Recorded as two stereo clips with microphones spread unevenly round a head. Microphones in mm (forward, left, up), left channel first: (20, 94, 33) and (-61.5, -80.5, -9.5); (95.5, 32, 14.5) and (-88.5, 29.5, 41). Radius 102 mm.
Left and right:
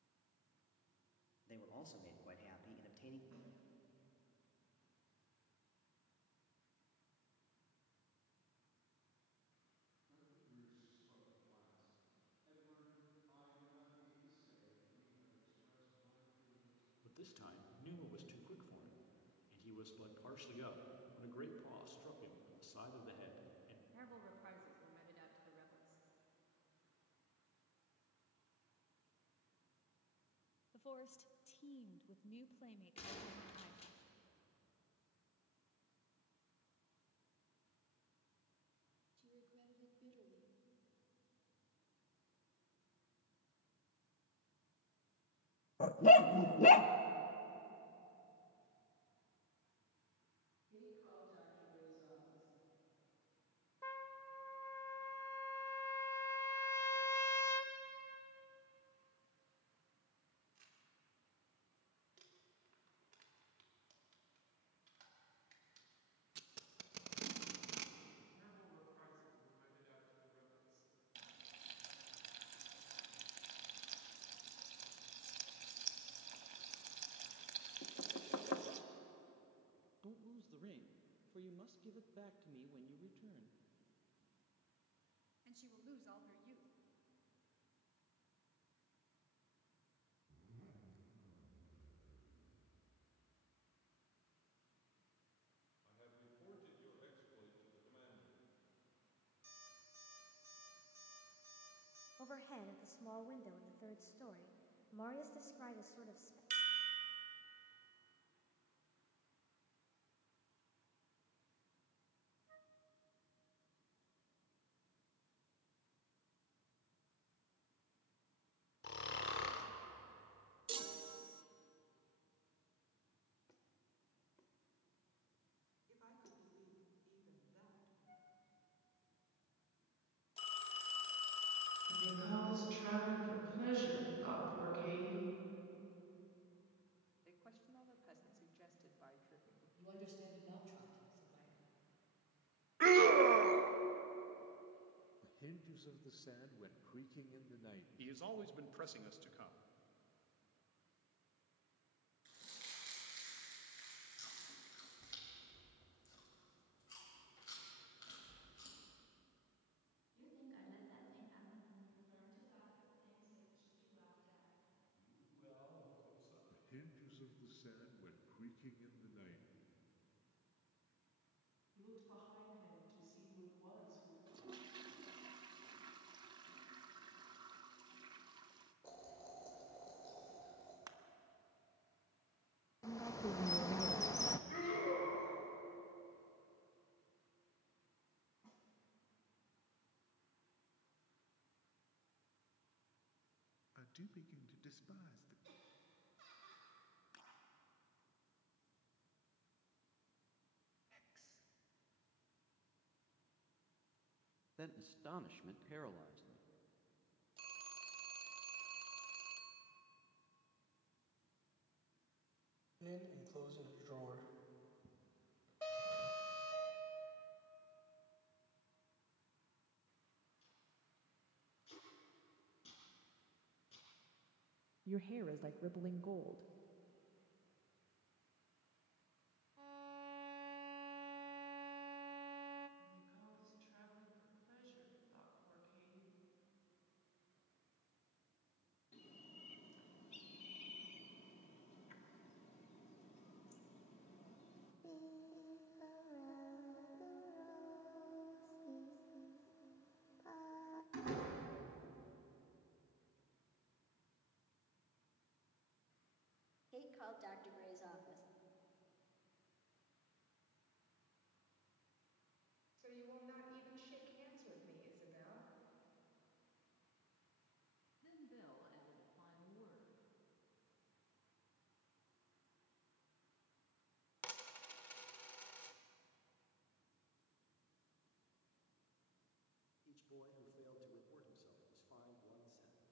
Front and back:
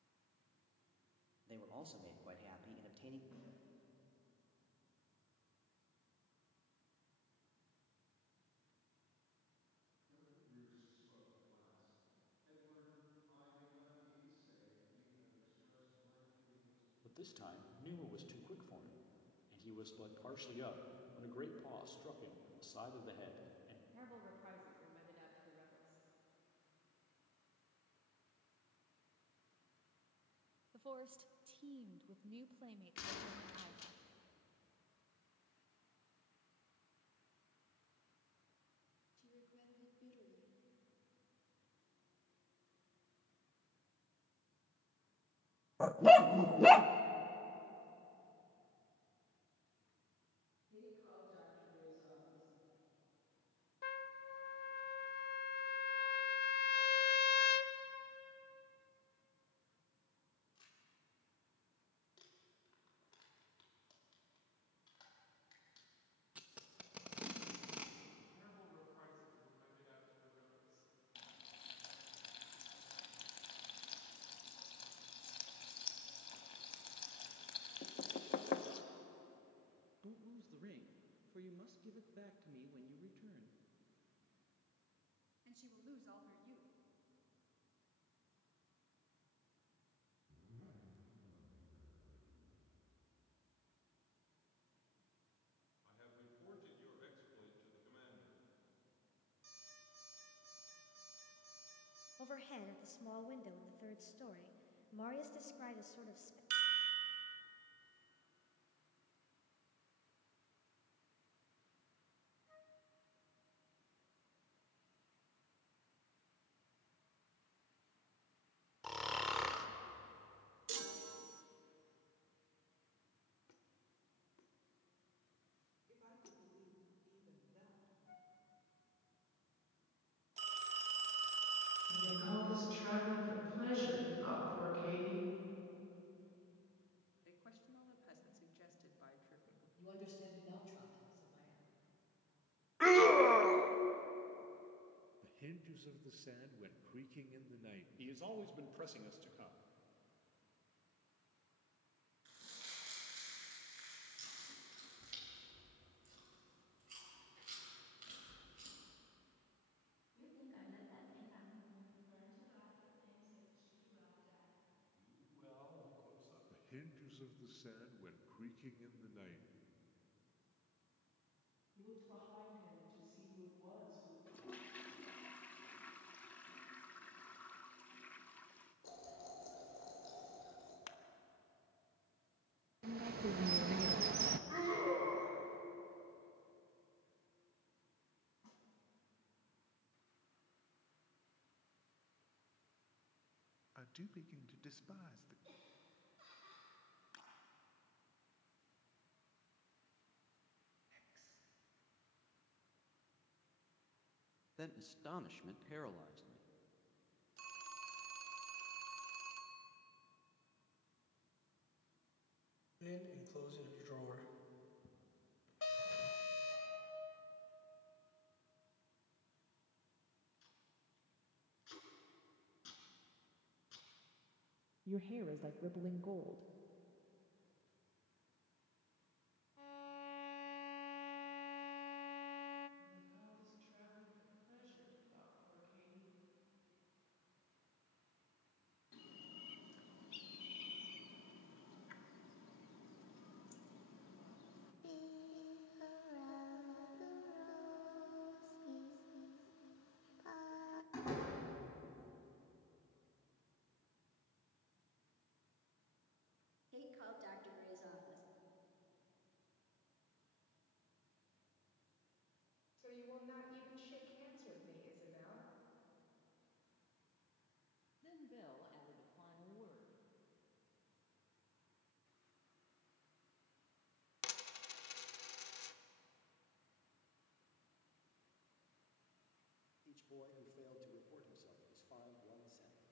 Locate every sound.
1.5 s a man speaking: 120° left, 1.6 m
3.3 s a snare drum: 95° right, 5.5 m
10.1 s a man speaking: 175° left, 7.5 m
17.0 s a man speaking: 65° left, 1.9 m
23.9 s a woman speaking: 120° right, 1.5 m
30.7 s a woman speaking: 125° left, 0.6 m
33.0 s a gunshot: 5° left, 1.4 m
39.2 s a woman speaking: 50° right, 2.0 m
45.8 s a dog barking: 95° left, 0.5 m
50.7 s a woman speaking: 145° right, 10 m
53.8 s a trumpet: 20° right, 0.7 m
60.5 s crumpling: 65° right, 2.5 m
62.2 s crumpling: 65° right, 2.5 m
66.3 s tape being pulled: 95° right, 1.0 m
68.3 s a woman speaking: 75° right, 5.5 m
71.2 s frying: 60° right, 0.9 m
77.8 s knocking: 45° left, 0.8 m
80.0 s a woman speaking: 150° right, 0.8 m
85.5 s a woman speaking: 145° right, 1.5 m
90.3 s a zipper: 155° right, 2 m
95.8 s a man speaking: 5° left, 3 m
99.4 s an alarm clock: 165° left, 5 m
102.2 s a woman speaking: 20° right, 1.1 m
106.5 s a chime: 165° right, 1.0 m
112.5 s a flute: 90° right, 1.2 m
118.8 s snoring: 95° left, 1.3 m
120.7 s a chime: 170° right, 1.0 m
123.5 s a squeak: 5° right, 1.5 m
125.9 s a woman speaking: 125° right, 3.5 m
128.1 s a flute: straight ahead, 3 m
130.4 s a phone ringing: 125° left, 1.4 m
131.9 s a woman speaking: 160° right, 10 m
137.2 s a woman speaking: 25° right, 1.7 m
139.8 s a man speaking: 55° right, 4.5 m
142.8 s a scream: 85° right, 1.4 m
145.2 s a man speaking: 140° left, 0.9 m
148.0 s a man speaking: 125° right, 1.0 m
152.2 s crumpling: 165° right, 9 m
154.2 s chewing: 140° left, 4.5 m
160.2 s a woman speaking: 80° right, 7 m
161.7 s a woman speaking: 165° right, 10 m
164.9 s a man speaking: 100° left, 6.5 m
166.5 s a man speaking: 85° left, 1.2 m
171.8 s a woman speaking: 115° right, 8.5 m
174.3 s a toilet flushing: 70° right, 0.6 m
178.8 s boiling: 15° right, 3 m
180.9 s crushing: 45° right, 0.7 m
182.8 s a bird: 140° left, 0.7 m
184.5 s a scream: 115° left, 5 m
188.4 s a snare drum: 15° right, 2.5 m
193.8 s a man speaking: 75° left, 0.8 m
195.4 s laughter: 115° right, 2 m
197.1 s crushing: 25° left, 4.5 m
200.9 s whispering: 160° left, 1.4 m
204.6 s a man speaking: 70° right, 0.6 m
207.4 s a phone ringing: straight behind, 1.0 m
212.8 s a drawer: 40° right, 1.0 m
215.6 s an alarm: 15° right, 6.5 m
220.4 s tape being pulled: 5° left, 4 m
224.9 s a woman speaking: 120° right, 0.6 m
229.6 s a violin: 55° right, 0.5 m
232.8 s a woman speaking: 125° right, 5 m
238.9 s a bird: 5° left, 1.2 m
244.8 s singing: 15° right, 0.6 m
250.9 s a door slam: 75° right, 5.5 m
256.7 s a woman speaking: 160° left, 2.5 m
262.8 s a woman speaking: 60° right, 4.5 m
268.0 s a woman speaking: 45° left, 1.4 m
274.2 s a dropped coin: straight ahead, 0.7 m
279.9 s a man speaking: 40° left, 1.9 m